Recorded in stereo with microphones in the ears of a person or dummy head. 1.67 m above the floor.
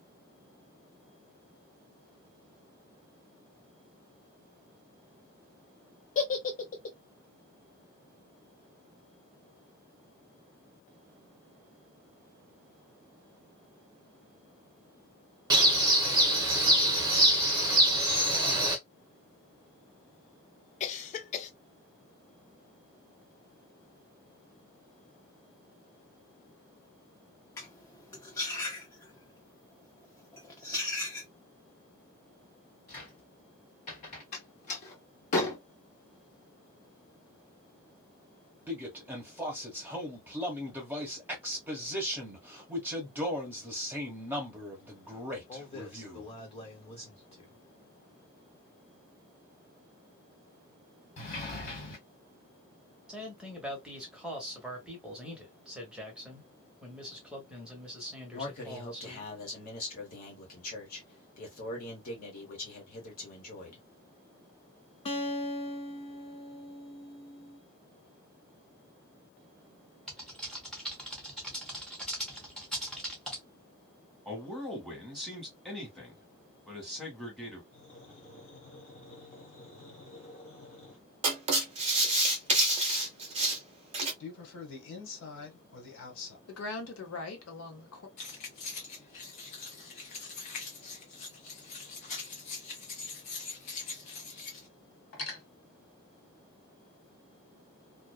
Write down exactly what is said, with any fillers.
Pigott and Fawcett's home plumbing device exposition, which adorns the same number of the great All this review. The lad lay and listened to. Sad thing about these costs of our peoples, ain't it? Said Jackson, when Missus Clubkins and Missus Sanders Nor could he hope to have as a minister of the Anglican Church the authority and dignity which he had hitherto enjoyed. A whirlwind seems anything but a segregative. Do you prefer the inside or the outside? The ground to the right along the court.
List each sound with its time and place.
6.2 s a giggle: 45° left (ahead or behind), 0.5 m
15.5 s a bird: 25° right (ahead or behind), 0.6 m
20.8 s a cough: 40° left (ahead or behind), 0.5 m
27.6 s cutlery clinking: 15° left (ahead or behind), 0.8 m
32.9 s a cupboard door: 30° left (ahead or behind), 1.5 m
34.3 s a door slam: 40° left (ahead or behind), 1.2 m
38.7 s a man speaking: 10° right (ahead or behind), 0.9 m
45.5 s a man speaking: 30° left (ahead or behind), 1.1 m
51.2 s a sliding door: 40° left (ahead or behind), 2.0 m
53.1 s a man speaking: 5° right (ahead or behind), 1.0 m
58.3 s a man speaking: 50° left (ahead or behind), 1.0 m
65.0 s a guitar: 30° left (ahead or behind), 0.5 m
70.1 s typing on a keyboard: centre (ahead or behind), 1.0 m
74.2 s a man speaking: 5° left (ahead or behind), 1.1 m
77.7 s breathing: 40° left (ahead or behind), 1.1 m
81.2 s writing: 35° right (ahead or behind), 0.8 m
84.2 s a man speaking: 75° left (ahead or behind), 1.4 m
86.5 s a woman speaking: 80° left, 1.0 m
88.2 s keys jangling: 35° left (ahead or behind), 0.6 m
95.1 s cutlery clinking: 60° left (ahead or behind), 1.4 m